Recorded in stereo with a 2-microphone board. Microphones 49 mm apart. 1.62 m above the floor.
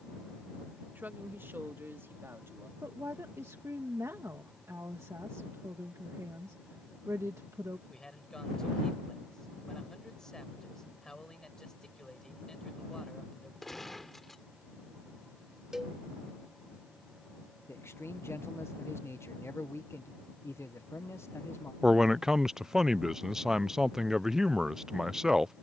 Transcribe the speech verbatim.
Shrugging his shoulders, he bowed to us. But why don't you scream now? Alice asked, folding her hands, ready to put open. We hadn't gone to any place when a hundred savages, howling and gesticulating, entered the water up to their The extreme gentleness of his nature never weakened either the firmness of his mind. For when it comes to funny business, I'm something of a humorist myself.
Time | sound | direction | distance
0.9 | a woman speaking | 40° right (ahead or behind) | ?
2.8 | a woman speaking | 85° right | ?
7.9 | a man speaking | 10° left (ahead or behind) | ?
13.6 | a gunshot | 5° left (ahead or behind) | ?
15.7 | a cowbell | 10° right (ahead or behind) | ?
17.7 | a man speaking | 65° left (ahead or behind) | ?
21.8 | a man speaking | 10° right (ahead or behind) | ?